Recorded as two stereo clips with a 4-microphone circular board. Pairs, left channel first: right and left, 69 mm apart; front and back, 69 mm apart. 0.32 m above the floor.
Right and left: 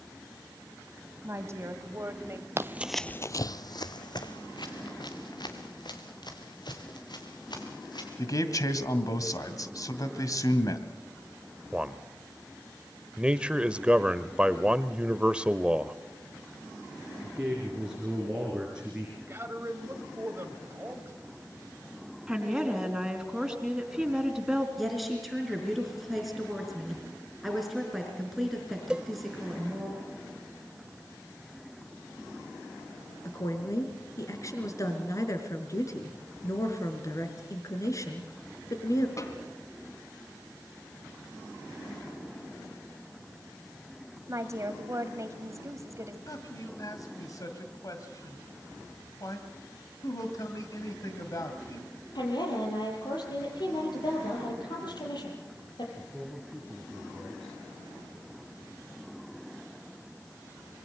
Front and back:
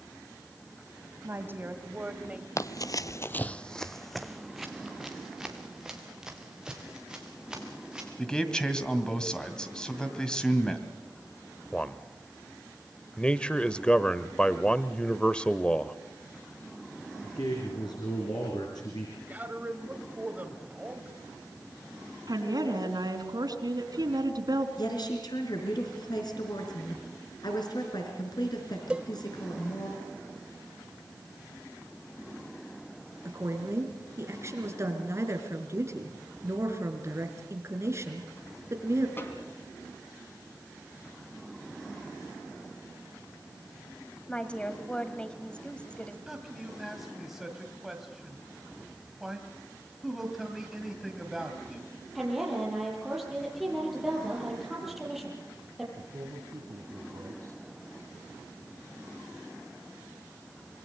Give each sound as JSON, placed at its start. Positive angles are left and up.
{"t": 1.2, "sound": "a woman speaking", "azimuth_deg": 130, "distance_m": 2.5}
{"t": 2.6, "sound": "running footsteps", "azimuth_deg": 40, "distance_m": 0.7}
{"t": 8.2, "sound": "a man speaking", "azimuth_deg": -75, "distance_m": 2.0}
{"t": 11.7, "sound": "a man speaking", "azimuth_deg": 45, "distance_m": 0.9}
{"t": 17.2, "sound": "a man speaking", "azimuth_deg": 10, "distance_m": 4.5}
{"t": 19.3, "sound": "a man speaking", "azimuth_deg": 125, "distance_m": 1.7}
{"t": 22.3, "sound": "a woman speaking", "azimuth_deg": 170, "distance_m": 4.0}
{"t": 24.8, "sound": "a woman speaking", "azimuth_deg": 0, "distance_m": 4.0}
{"t": 28.9, "sound": "a cowbell", "azimuth_deg": 140, "distance_m": 0.6}
{"t": 33.2, "sound": "a woman speaking", "azimuth_deg": -130, "distance_m": 4.0}
{"t": 39.2, "sound": "a snare drum", "azimuth_deg": -55, "distance_m": 2.5}
{"t": 44.3, "sound": "a woman speaking", "azimuth_deg": 70, "distance_m": 2.0}
{"t": 46.3, "sound": "a man speaking", "azimuth_deg": -95, "distance_m": 2.0}
{"t": 52.1, "sound": "a woman speaking", "azimuth_deg": -90, "distance_m": 7.5}
{"t": 56.0, "sound": "a man speaking", "azimuth_deg": 180, "distance_m": 2.0}